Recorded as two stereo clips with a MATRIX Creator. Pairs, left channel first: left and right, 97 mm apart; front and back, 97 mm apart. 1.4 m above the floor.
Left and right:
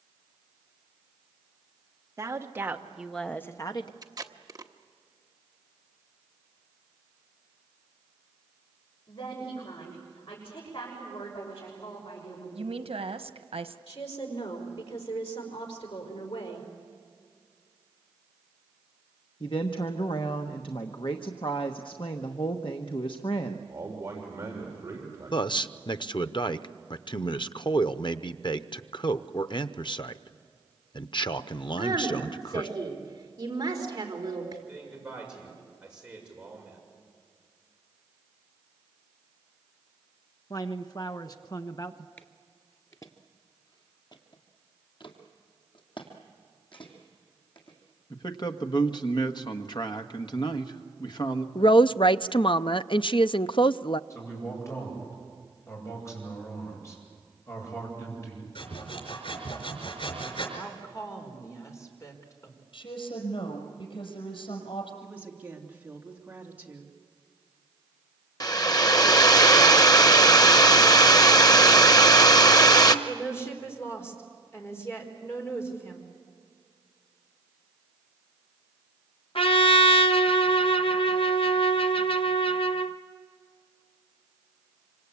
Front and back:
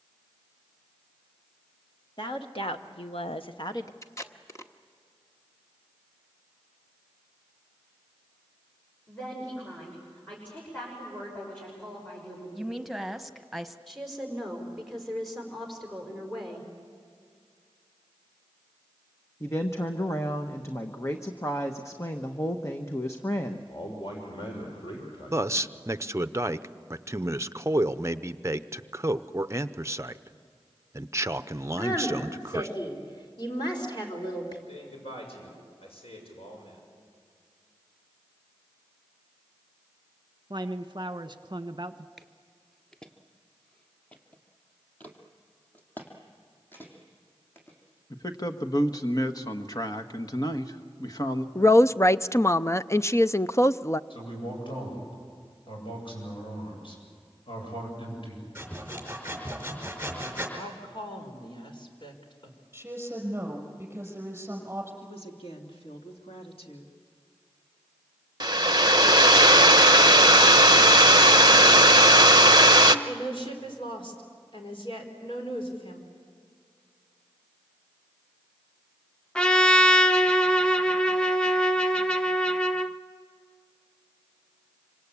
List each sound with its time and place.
2.2 s a woman speaking: 30° right, 1.9 m; by 3.9 s 60° left, 1.1 m
4.0 s tape being pulled: 50° right, 1.0 m
9.1 s a woman speaking: 75° left, 6.5 m
12.6 s a woman speaking: 90° right, 1.1 m
13.9 s a woman speaking: 90° left, 5 m
19.4 s a woman speaking: 60° left, 1.1 m
23.7 s a man speaking: 25° right, 4 m
25.3 s a man speaking: 120° left, 0.7 m
31.8 s a woman speaking: 40° right, 4.5 m
34.7 s a man speaking: 10° right, 7 m
40.5 s a man speaking: 140° left, 1.1 m
42.2 s footsteps: 90° left, 1.4 m; by 47.8 s 70° left, 4.5 m
48.1 s a man speaking: 50° left, 1.4 m
51.5 s a woman speaking: 60° left, 0.5 m
54.1 s a man speaking: 30° left, 8.5 m
58.5 s sawing: 110° left, 5 m
60.6 s a woman speaking: 35° left, 4 m
62.7 s a woman speaking: 115° left, 5.5 m
65.0 s a woman speaking: 15° right, 3 m
68.4 s a hair dryer: 135° left, 0.8 m
73.0 s a woman speaking: 30° left, 4 m
79.3 s a trumpet: 80° left, 0.7 m